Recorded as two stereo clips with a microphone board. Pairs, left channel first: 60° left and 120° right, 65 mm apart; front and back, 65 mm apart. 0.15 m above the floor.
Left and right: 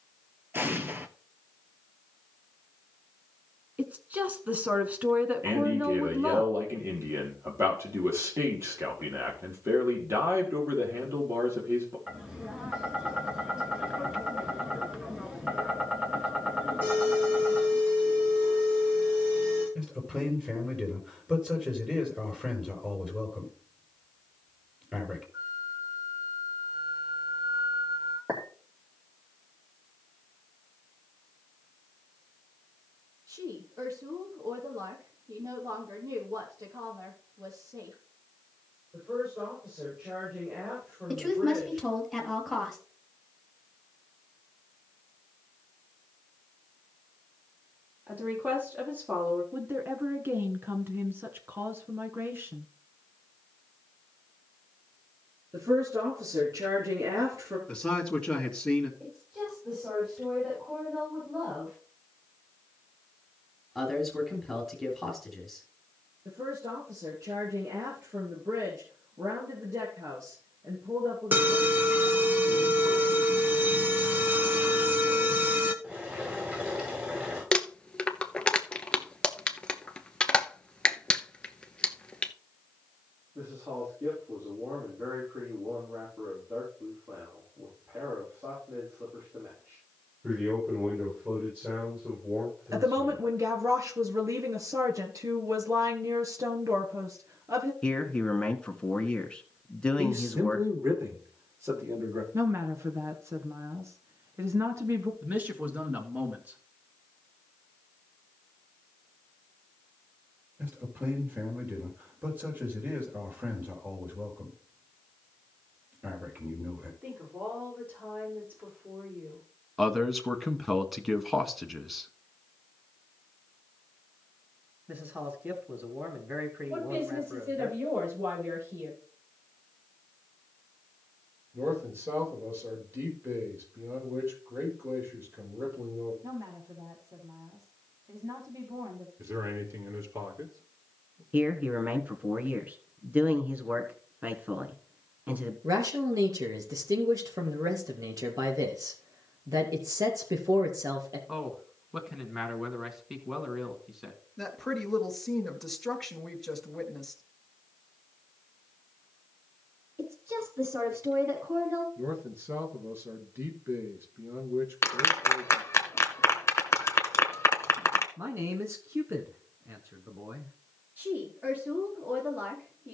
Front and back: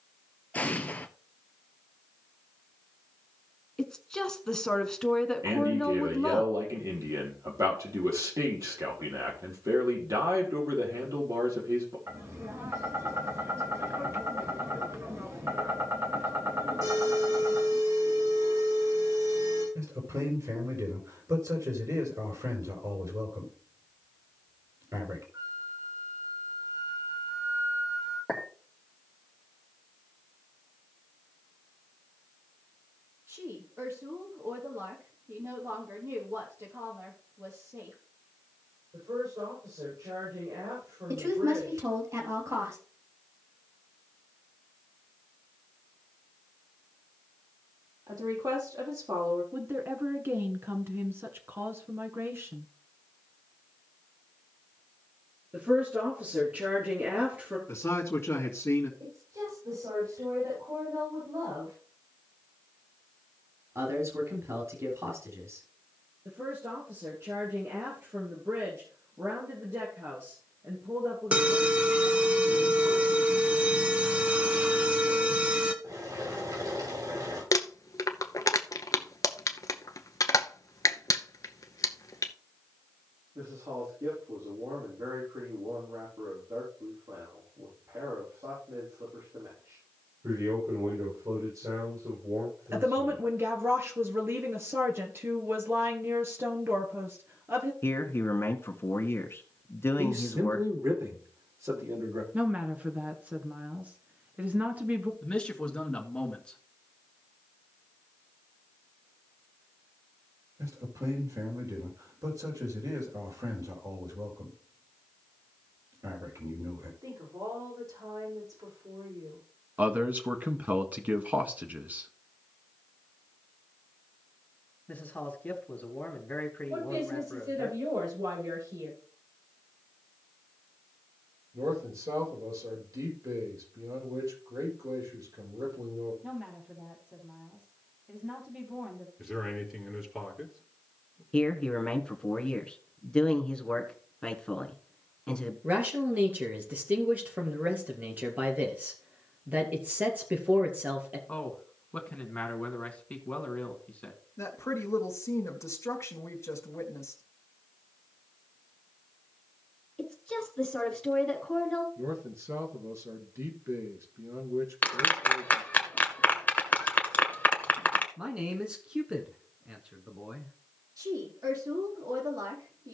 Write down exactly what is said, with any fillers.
It's just the sort of story that Andy Coronel gave would a love. Yell like an Indian, about to do a stage scalping act, and fairly dived over the handlebars of his boat. A plain family dinner, but such as it is, our friends are always welcome. Maverick. She, Ursule, or the Lark, he no longer knew what to call her, was safe. The first officer charging aft from the, the truth bridge. Must be told at all costs. At the request of his follower, would there ever again come to him such cause for migration? The first officer charging aft from the sights which I had seen. It's just the sort of story that Coronel would love. Others were compelled to give hostages. The first officer charging aft from the bridge rounded the deckhouse and pulled up with Missus Hall's gift was a warm and very pretty woolen wrapper of dark blue flannel, with a pair of soft knit slippers to match. Through the open window floated sounds of warmth. At the moment when Gavroche was relieving a sergeant who was lying near a stone doorpost of his... Here he remained for four years, doing his simply work... ripping, said the underground. No matter for that, said Miles. It is not to be... The mischief was done in a moment. Just a plain family dinner, but such as it is, our friends are always welcome. I reckon you know that. Think of all the time that's before you. Others were compelled to give hostages. Missus Hall's gift was a warm and very pretty warm wrapper. What business is it of yours why we are here? North and south of us are deep bays, beyond which great glaciers come rippling over. No matter for that, said Miles. It is not to be borne that... Is there anything in his pockets? Here he remained for four years, doing his work faithfully. And to the... Rational nature is distinguished from the rest of nature by this, that it sets before itself at... Oh, what can it matter whether I speak well or ill, he said. That pretty little scene of destruction we've just witnessed. It's just the sort of story that Coronel... North and south of us are deep bays, beyond which great glaciers... My name is Cupid, answered the boy. She, Ursule, or the Lark,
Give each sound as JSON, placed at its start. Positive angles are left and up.
{"t": 0.5, "sound": "an explosion", "azimuth_deg": -65, "distance_m": 1.0}
{"t": 3.8, "sound": "a woman speaking", "azimuth_deg": -75, "distance_m": 1.2}
{"t": 5.4, "sound": "a man speaking", "azimuth_deg": -160, "distance_m": 4.5}
{"t": 12.1, "sound": "tapping", "azimuth_deg": 170, "distance_m": 1.8}
{"t": 16.8, "sound": "an alarm", "azimuth_deg": 180, "distance_m": 7.5}
{"t": 19.8, "sound": "a man speaking", "azimuth_deg": 160, "distance_m": 4.0}
{"t": 25.3, "sound": "a flute", "azimuth_deg": -155, "distance_m": 4.5}
{"t": 28.3, "sound": "a clink", "azimuth_deg": -90, "distance_m": 3.5}
{"t": 33.3, "sound": "a woman speaking", "azimuth_deg": -140, "distance_m": 4.0}
{"t": 38.9, "sound": "a woman speaking", "azimuth_deg": 165, "distance_m": 7.0}
{"t": 41.1, "sound": "a woman speaking", "azimuth_deg": 150, "distance_m": 3.0}
{"t": 48.1, "sound": "a woman speaking", "azimuth_deg": 180, "distance_m": 5.5}
{"t": 49.5, "sound": "a woman speaking", "azimuth_deg": -155, "distance_m": 1.5}
{"t": 55.5, "sound": "a woman speaking", "azimuth_deg": -120, "distance_m": 3.0}
{"t": 57.7, "sound": "a man speaking", "azimuth_deg": -5, "distance_m": 1.9}
{"t": 59.0, "sound": "a woman speaking", "azimuth_deg": 165, "distance_m": 6.5}
{"t": 63.8, "sound": "a man speaking", "azimuth_deg": 150, "distance_m": 3.5}
{"t": 66.2, "sound": "a woman speaking", "azimuth_deg": -140, "distance_m": 3.0}
{"t": 71.3, "sound": "an alarm", "azimuth_deg": -130, "distance_m": 1.3}
{"t": 75.8, "sound": "boiling", "azimuth_deg": 170, "distance_m": 7.0}
{"t": 77.5, "sound": "crumpling", "azimuth_deg": -10, "distance_m": 0.8}
{"t": 83.3, "sound": "a man speaking", "azimuth_deg": -175, "distance_m": 6.0}
{"t": 90.2, "sound": "a man speaking", "azimuth_deg": 170, "distance_m": 6.5}
{"t": 92.7, "sound": "a woman speaking", "azimuth_deg": -135, "distance_m": 2.0}
{"t": 97.8, "sound": "a man speaking", "azimuth_deg": -5, "distance_m": 1.5}
{"t": 100.0, "sound": "a man speaking", "azimuth_deg": -155, "distance_m": 4.0}
{"t": 102.3, "sound": "a woman speaking", "azimuth_deg": -125, "distance_m": 1.9}
{"t": 105.2, "sound": "a man speaking", "azimuth_deg": -70, "distance_m": 2.0}
{"t": 110.6, "sound": "a man speaking", "azimuth_deg": -175, "distance_m": 5.0}
{"t": 117.0, "sound": "a woman speaking", "azimuth_deg": 180, "distance_m": 7.5}
{"t": 119.8, "sound": "a man speaking", "azimuth_deg": 155, "distance_m": 1.3}
{"t": 124.9, "sound": "a man speaking", "azimuth_deg": -65, "distance_m": 3.0}
{"t": 126.7, "sound": "a woman speaking", "azimuth_deg": -165, "distance_m": 7.0}
{"t": 131.5, "sound": "a man speaking", "azimuth_deg": -170, "distance_m": 6.0}
{"t": 136.2, "sound": "a woman speaking", "azimuth_deg": -110, "distance_m": 5.0}
{"t": 139.2, "sound": "a man speaking", "azimuth_deg": -100, "distance_m": 3.5}
{"t": 141.3, "sound": "a man speaking", "azimuth_deg": -70, "distance_m": 1.5}
{"t": 145.6, "sound": "a man speaking", "azimuth_deg": -120, "distance_m": 3.0}
{"t": 151.3, "sound": "a man speaking", "azimuth_deg": -45, "distance_m": 1.8}
{"t": 154.4, "sound": "a woman speaking", "azimuth_deg": -25, "distance_m": 2.0}
{"t": 160.0, "sound": "a woman speaking", "azimuth_deg": -80, "distance_m": 4.0}
{"t": 162.0, "sound": "a man speaking", "azimuth_deg": -160, "distance_m": 2.0}
{"t": 164.8, "sound": "a clap", "azimuth_deg": 50, "distance_m": 1.4}
{"t": 168.2, "sound": "a man speaking", "azimuth_deg": -115, "distance_m": 1.3}
{"t": 171.0, "sound": "a woman speaking", "azimuth_deg": 180, "distance_m": 5.5}